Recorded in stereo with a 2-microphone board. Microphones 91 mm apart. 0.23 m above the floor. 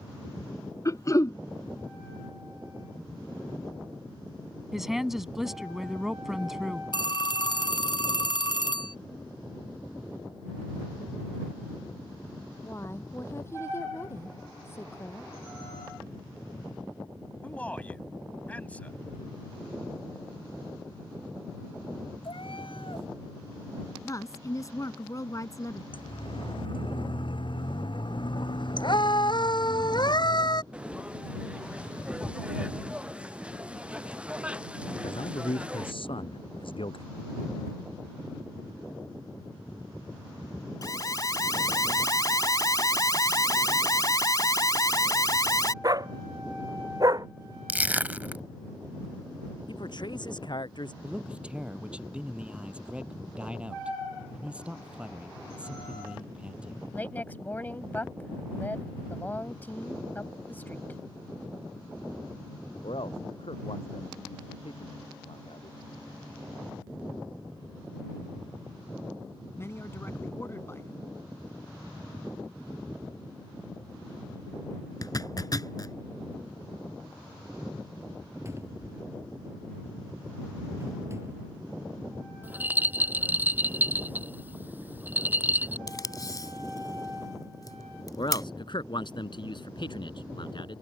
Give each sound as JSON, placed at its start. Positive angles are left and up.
{"t": 0.8, "sound": "throat clearing", "side_deg": 35}
{"t": 4.7, "sound": "a woman speaking", "side_deg": -5}
{"t": 6.9, "sound": "a phone ringing", "side_deg": 60}
{"t": 12.6, "sound": "a woman speaking", "side_deg": 30}
{"t": 17.4, "sound": "a man speaking", "side_deg": 15}
{"t": 22.2, "sound": "a cat meowing", "side_deg": 70}
{"t": 24.0, "sound": "a woman speaking", "side_deg": 35}
{"t": 25.9, "sound": "a siren", "side_deg": 65}
{"t": 30.7, "sound": "frying", "side_deg": -10}
{"t": 34.9, "sound": "a man speaking", "side_deg": 65}
{"t": 40.8, "sound": "an alarm", "side_deg": 40}
{"t": 45.8, "sound": "a dog barking", "side_deg": -40}
{"t": 47.7, "sound": "crushing", "side_deg": -20}
{"t": 49.7, "sound": "a man speaking", "side_deg": 55}
{"t": 51.0, "sound": "a man speaking", "side_deg": -10}
{"t": 56.9, "sound": "a woman speaking", "side_deg": 20}
{"t": 62.8, "sound": "a man speaking", "side_deg": 80}
{"t": 69.6, "sound": "a man speaking", "side_deg": 25}
{"t": 75.0, "sound": "a zipper", "side_deg": 45}
{"t": 78.5, "sound": "a cupboard door", "side_deg": -30}
{"t": 82.4, "sound": "a rattle", "side_deg": -20}
{"t": 85.9, "sound": "tape being pulled", "side_deg": 40}
{"t": 88.2, "sound": "a man speaking", "side_deg": 55}